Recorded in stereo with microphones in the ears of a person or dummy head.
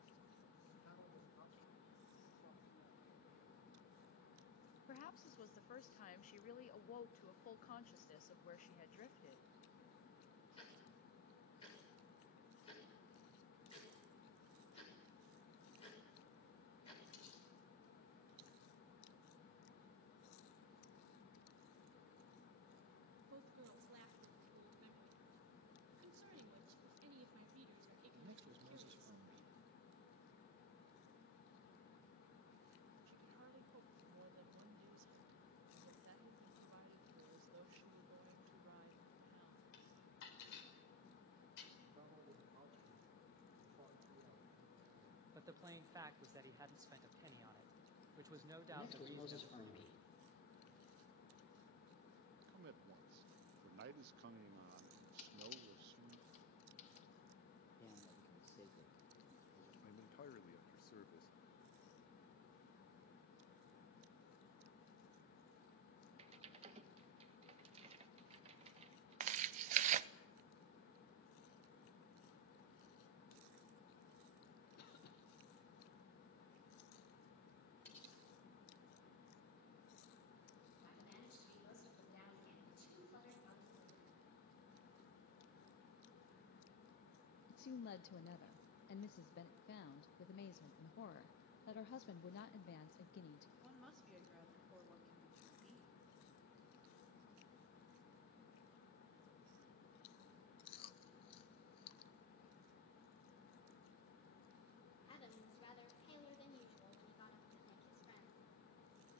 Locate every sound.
0.7 s a man speaking: 75° left (ahead or behind), 2.5 m; by 3.7 s 60° left (ahead or behind), 5.5 m
4.9 s a woman speaking: 45° left (ahead or behind), 0.6 m
10.6 s ticking: 30° left (ahead or behind), 7 m
17.1 s cutlery clinking: 75° left (ahead or behind), 7 m
23.3 s a woman speaking: 90° right, 3 m
28.1 s a man speaking: 70° right (ahead or behind), 2.5 m
33.1 s a woman speaking: 75° right (ahead or behind), 1.3 m
39.7 s dishes clattering: 65° left (ahead or behind), 5 m
41.8 s a man speaking: 35° right (ahead or behind), 5 m
45.4 s a man speaking: 20° right (ahead or behind), 0.9 m
48.7 s a man speaking: 35° left (ahead or behind), 3.5 m
52.5 s a man speaking: 60° right (ahead or behind), 0.6 m
55.2 s crushing: 40° left (ahead or behind), 1.7 m
57.8 s a man speaking: 15° left (ahead or behind), 1.2 m
59.8 s a man speaking: 50° left (ahead or behind), 0.8 m
66.2 s typing on a keyboard: 35° right (ahead or behind), 1.7 m
69.2 s tearing paper: 40° right (ahead or behind), 0.8 m
74.8 s a cough: 55° left (ahead or behind), 1.0 m
77.8 s cutlery clinking: 10° left (ahead or behind), 6 m
80.8 s a woman speaking: 55° left (ahead or behind), 8.5 m
87.5 s a woman speaking: 65° left (ahead or behind), 0.8 m
93.6 s a woman speaking: centre (ahead or behind), 3.5 m
100.6 s chewing: 35° left (ahead or behind), 0.9 m
105.1 s a woman speaking: 25° left (ahead or behind), 3 m